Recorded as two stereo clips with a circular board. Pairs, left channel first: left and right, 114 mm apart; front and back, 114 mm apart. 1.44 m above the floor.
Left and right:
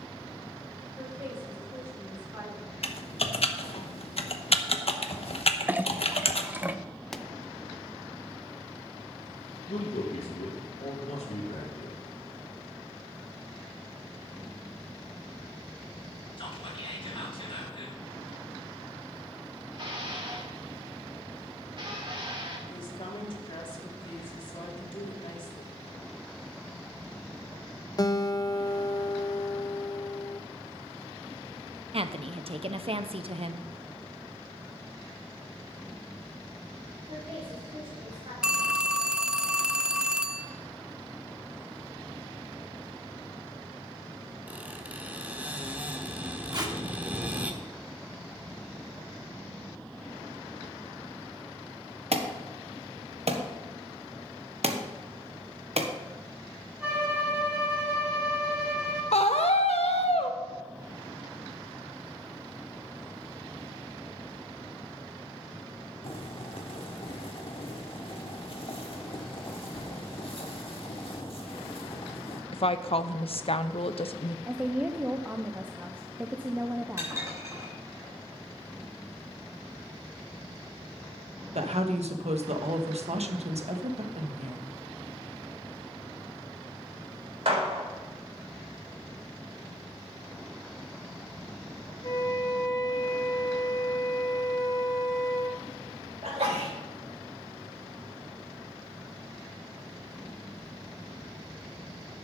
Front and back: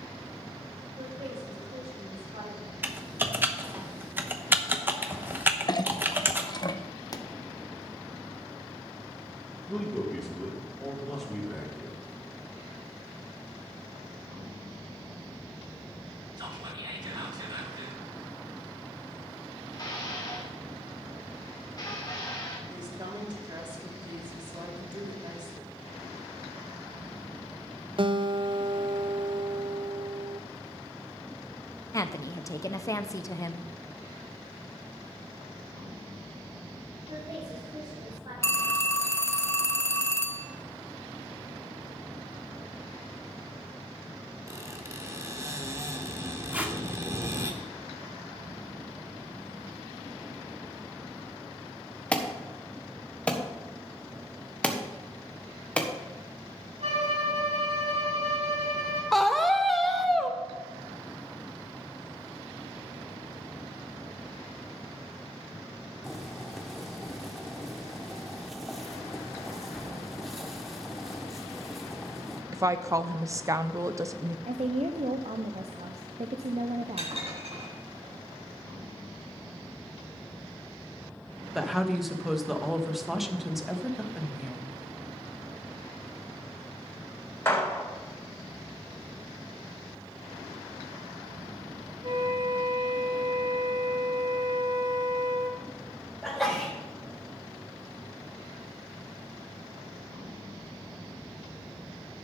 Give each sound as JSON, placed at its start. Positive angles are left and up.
{"t": 1.0, "sound": "a woman speaking", "azimuth_deg": -160, "distance_m": 5.5}
{"t": 2.8, "sound": "typing on a keyboard", "azimuth_deg": 110, "distance_m": 0.9}
{"t": 5.7, "sound": "a clink", "azimuth_deg": -25, "distance_m": 0.5}
{"t": 7.1, "sound": "a pop", "azimuth_deg": 5, "distance_m": 0.7}
{"t": 9.7, "sound": "a man speaking", "azimuth_deg": 90, "distance_m": 2.0}
{"t": 16.4, "sound": "whispering", "azimuth_deg": 130, "distance_m": 2.0}
{"t": 19.7, "sound": "dishes clattering", "azimuth_deg": -50, "distance_m": 2.5}
{"t": 22.7, "sound": "a woman speaking", "azimuth_deg": 130, "distance_m": 2.5}
{"t": 28.0, "sound": "a guitar", "azimuth_deg": 140, "distance_m": 0.6}
{"t": 31.9, "sound": "a woman speaking", "azimuth_deg": -60, "distance_m": 0.7}
{"t": 37.1, "sound": "a woman speaking", "azimuth_deg": -135, "distance_m": 4.0}
{"t": 38.4, "sound": "a phone ringing", "azimuth_deg": -15, "distance_m": 0.7}
{"t": 44.5, "sound": "a squeak", "azimuth_deg": -150, "distance_m": 1.1}
{"t": 46.5, "sound": "tape being pulled", "azimuth_deg": -110, "distance_m": 1.1}
{"t": 52.1, "sound": "an alarm", "azimuth_deg": -80, "distance_m": 1.3}
{"t": 56.8, "sound": "a violin", "azimuth_deg": -170, "distance_m": 6.0}
{"t": 59.1, "sound": "a scream", "azimuth_deg": 90, "distance_m": 0.7}
{"t": 66.0, "sound": "boiling", "azimuth_deg": 90, "distance_m": 1.5}
{"t": 72.5, "sound": "a woman speaking", "azimuth_deg": 120, "distance_m": 0.6}
{"t": 74.5, "sound": "a woman speaking", "azimuth_deg": -165, "distance_m": 0.6}
{"t": 77.0, "sound": "dishes clattering", "azimuth_deg": -155, "distance_m": 6.0}
{"t": 81.5, "sound": "a woman speaking", "azimuth_deg": -90, "distance_m": 1.2}
{"t": 87.5, "sound": "a gunshot", "azimuth_deg": -70, "distance_m": 4.0}
{"t": 92.0, "sound": "a flute", "azimuth_deg": 140, "distance_m": 1.0}
{"t": 96.2, "sound": "a sneeze", "azimuth_deg": -90, "distance_m": 3.5}